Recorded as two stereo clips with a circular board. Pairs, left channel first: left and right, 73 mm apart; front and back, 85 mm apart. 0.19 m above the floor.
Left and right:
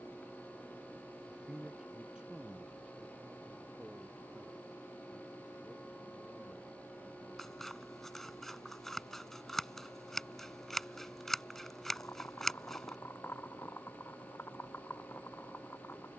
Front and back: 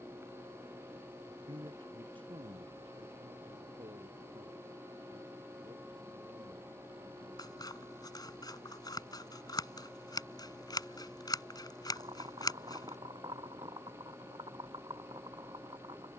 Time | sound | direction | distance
1.3 | a man speaking | 170° right | ?
7.4 | scissors | 5° left | ?
11.9 | boiling | 150° left | ?